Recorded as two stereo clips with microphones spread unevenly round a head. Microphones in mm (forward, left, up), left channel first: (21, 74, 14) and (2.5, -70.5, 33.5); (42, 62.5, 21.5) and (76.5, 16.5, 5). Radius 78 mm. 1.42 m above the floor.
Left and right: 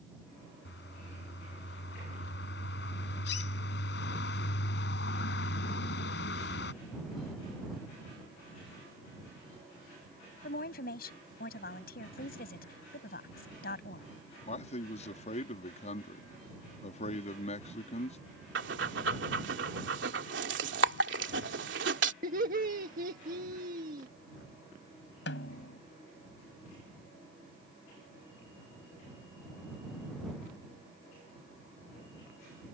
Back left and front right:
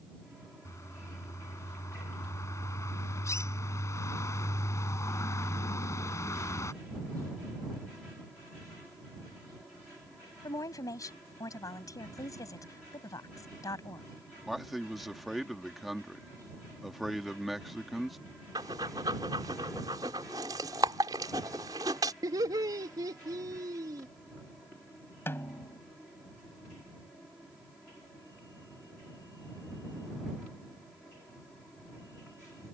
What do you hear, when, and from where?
0.7 s a bird: 100° left
10.4 s a woman speaking: 115° left
14.4 s a man speaking: 40° left
18.6 s breathing: 105° right
22.2 s laughter: 65° right
25.3 s a snare drum: 85° left